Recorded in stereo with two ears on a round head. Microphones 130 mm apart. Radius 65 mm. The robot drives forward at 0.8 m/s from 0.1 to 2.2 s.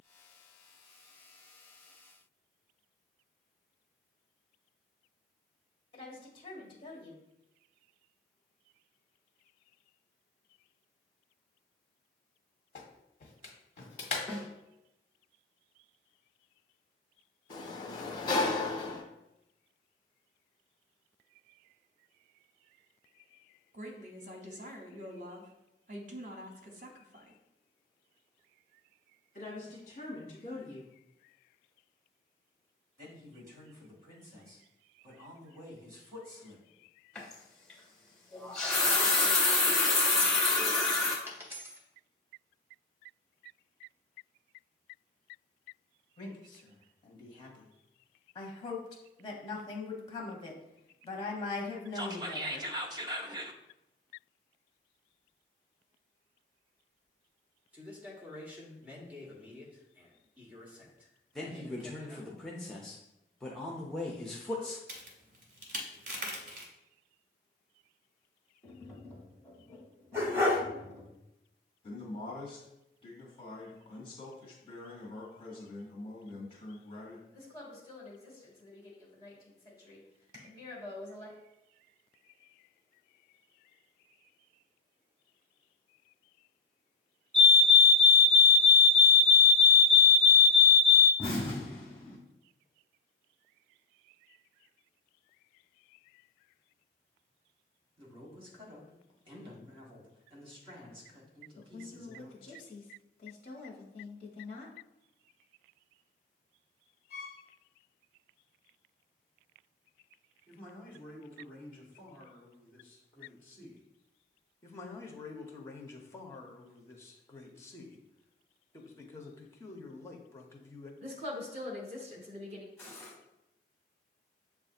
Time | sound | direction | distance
5.9 | a woman speaking | 35° left (ahead or behind) | 1.6 m
12.8 | a clap | 45° left (ahead or behind) | 1.6 m
14.3 | a snare drum | 10° left (ahead or behind) | 1.5 m
17.5 | a sliding door | 30° left (ahead or behind) | 0.6 m
23.7 | a woman speaking | 55° right (ahead or behind) | 0.8 m
29.4 | a woman speaking | 55° left (ahead or behind) | 1.2 m
33.0 | a man speaking | 25° right (ahead or behind) | 2 m
37.1 | a running tap | centre (ahead or behind) | 2.0 m
41.3 | a dropped coin | 15° right (ahead or behind) | 0.8 m
46.2 | a man speaking | 35° left (ahead or behind) | 1.2 m
48.4 | a woman speaking | 25° left (ahead or behind) | 0.7 m
52.0 | whispering | 30° right (ahead or behind) | 0.5 m
57.7 | a man speaking | 10° right (ahead or behind) | 1.2 m
61.4 | a man speaking | 5° left (ahead or behind) | 0.6 m
64.9 | a crack | 60° right (ahead or behind) | 0.9 m
68.6 | tapping | 15° left (ahead or behind) | 1.2 m
70.1 | a dog barking | 20° right (ahead or behind) | 0.9 m
71.8 | a man speaking | 35° left (ahead or behind) | 1.8 m
77.3 | a woman speaking | 25° left (ahead or behind) | 1.8 m
80.3 | tapping | 25° right (ahead or behind) | 1.5 m
87.3 | a fire alarm | 20° right (ahead or behind) | 1.7 m
91.2 | an explosion | 5° left (ahead or behind) | 1.9 m
98.0 | a man speaking | 35° right (ahead or behind) | 1.5 m
101.5 | a woman speaking | 45° left (ahead or behind) | 1.0 m
107.1 | a violin | 45° left (ahead or behind) | 1.6 m
110.5 | a man speaking | 15° left (ahead or behind) | 1.7 m
114.6 | a man speaking | 15° left (ahead or behind) | 0.6 m
121.0 | a woman speaking | 45° right (ahead or behind) | 0.9 m
122.8 | cutlery clinking | 5° left (ahead or behind) | 2.0 m